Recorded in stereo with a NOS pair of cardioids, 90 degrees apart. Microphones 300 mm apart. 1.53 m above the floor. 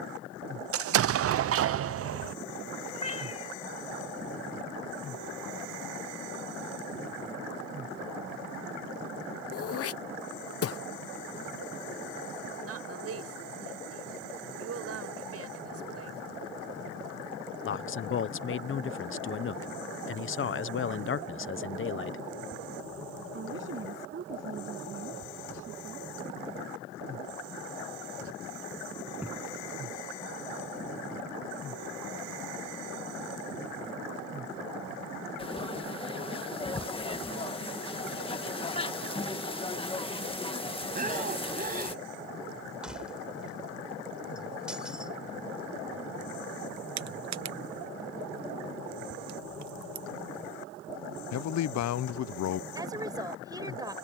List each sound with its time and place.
0.7 s an explosion: 50° right
2.9 s a cat meowing: 20° left
9.5 s throat clearing: 55° left
12.6 s a woman speaking: 50° right
17.6 s a man speaking: 45° left
23.3 s a woman speaking: 40° right
29.2 s a thud: 5° right
35.4 s frying: 15° left
41.0 s breathing: 30° right
42.8 s keys jangling: 5° right
47.0 s crushing: 65° right
51.3 s a man speaking: 60° left
52.8 s a woman speaking: 10° right